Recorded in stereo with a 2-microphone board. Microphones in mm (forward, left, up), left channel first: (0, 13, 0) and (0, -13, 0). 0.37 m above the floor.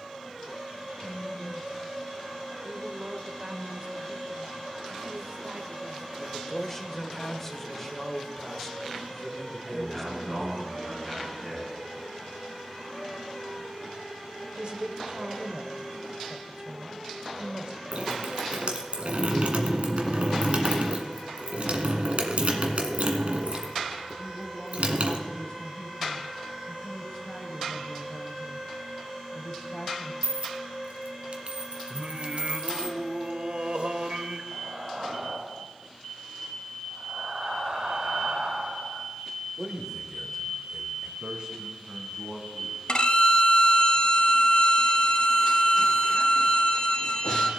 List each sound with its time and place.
1.0 s a woman speaking: 40° left (ahead or behind), 2.5 m
2.6 s a woman speaking: 35° right (ahead or behind), 0.9 m
6.2 s a man speaking: 10° left (ahead or behind), 1.0 m
9.7 s a man speaking: 10° left (ahead or behind), 6 m
14.6 s a woman speaking: 40° right (ahead or behind), 1.2 m
17.9 s dripping: 60° right (ahead or behind), 1.6 m
24.2 s a woman speaking: 55° left (ahead or behind), 1.8 m
30.2 s a dropped coin: 55° right (ahead or behind), 1.2 m
31.9 s singing: 50° right (ahead or behind), 0.6 m
34.5 s breathing: 40° right (ahead or behind), 1.0 m
39.6 s a man speaking: 5° right (ahead or behind), 1.4 m
41.2 s a man speaking: 45° right (ahead or behind), 3.5 m
42.9 s a violin: 45° left (ahead or behind), 0.6 m